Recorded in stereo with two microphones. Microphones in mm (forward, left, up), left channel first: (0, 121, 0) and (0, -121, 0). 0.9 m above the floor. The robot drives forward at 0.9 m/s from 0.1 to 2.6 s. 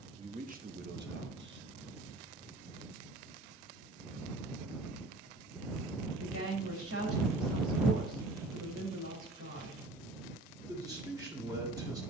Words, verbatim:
We reached the widow's house. The gang were shouting for some support to relieve the lost guard. The distinction led to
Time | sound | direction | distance
0.2 | a man speaking | 30° right (ahead or behind) | 1.5 m
6.2 | a woman speaking | 65° right (ahead or behind) | 5 m
10.7 | a man speaking | 15° right (ahead or behind) | 3 m